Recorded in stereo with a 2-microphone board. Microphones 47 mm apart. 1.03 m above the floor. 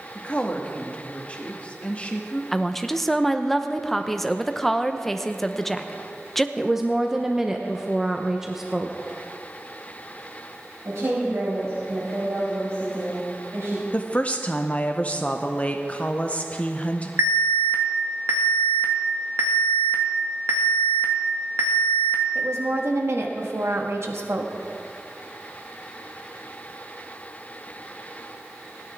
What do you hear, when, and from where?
0.1 s a woman speaking: 30° left (ahead or behind), 1.9 m
2.5 s a woman speaking: 5° left (ahead or behind), 0.8 m
6.6 s a woman speaking: 10° right (ahead or behind), 0.9 m
10.8 s a woman speaking: 85° right, 5.5 m
13.9 s a woman speaking: 30° left (ahead or behind), 0.8 m
17.2 s an alarm: 65° right (ahead or behind), 2.0 m
22.4 s a woman speaking: 75° right (ahead or behind), 1.8 m